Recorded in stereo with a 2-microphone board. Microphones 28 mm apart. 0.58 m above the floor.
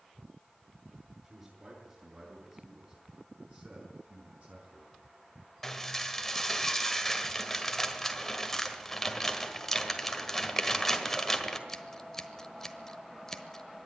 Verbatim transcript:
She was quite as delighted as he was, but said a few minutes after,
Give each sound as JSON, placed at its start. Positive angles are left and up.
{"t": 1.2, "sound": "a man speaking", "side_deg": -30, "distance_m": 7.0}
{"t": 5.6, "sound": "dishes clattering", "side_deg": 10, "distance_m": 1.6}
{"t": 11.7, "sound": "scissors", "side_deg": 15, "distance_m": 1.1}